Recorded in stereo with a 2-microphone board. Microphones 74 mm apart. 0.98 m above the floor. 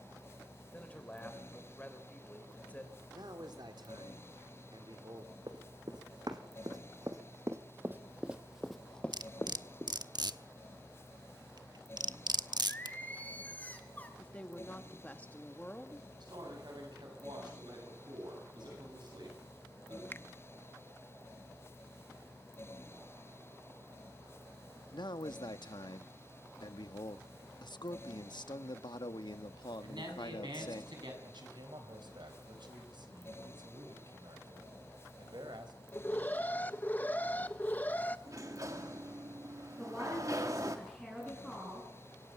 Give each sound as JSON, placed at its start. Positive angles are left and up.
{"t": 0.7, "sound": "a man speaking", "side_deg": 20, "distance_m": 3.5}
{"t": 3.1, "sound": "a man speaking", "side_deg": -75, "distance_m": 3.5}
{"t": 5.5, "sound": "running footsteps", "side_deg": -70, "distance_m": 3.5}
{"t": 9.1, "sound": "cutlery clinking", "side_deg": -70, "distance_m": 0.9}
{"t": 12.7, "sound": "singing", "side_deg": 20, "distance_m": 3.5}
{"t": 14.2, "sound": "a woman speaking", "side_deg": 20, "distance_m": 1.8}
{"t": 16.2, "sound": "a man speaking", "side_deg": -75, "distance_m": 8.5}
{"t": 20.1, "sound": "a finger snap", "side_deg": 25, "distance_m": 0.8}
{"t": 24.9, "sound": "a man speaking", "side_deg": 75, "distance_m": 1.2}
{"t": 29.8, "sound": "a man speaking", "side_deg": -80, "distance_m": 7.5}
{"t": 31.2, "sound": "a man speaking", "side_deg": -85, "distance_m": 4.0}
{"t": 35.9, "sound": "an alarm", "side_deg": 20, "distance_m": 0.9}
{"t": 38.3, "sound": "a sliding door", "side_deg": -50, "distance_m": 2.5}
{"t": 39.8, "sound": "a woman speaking", "side_deg": 0, "distance_m": 10.0}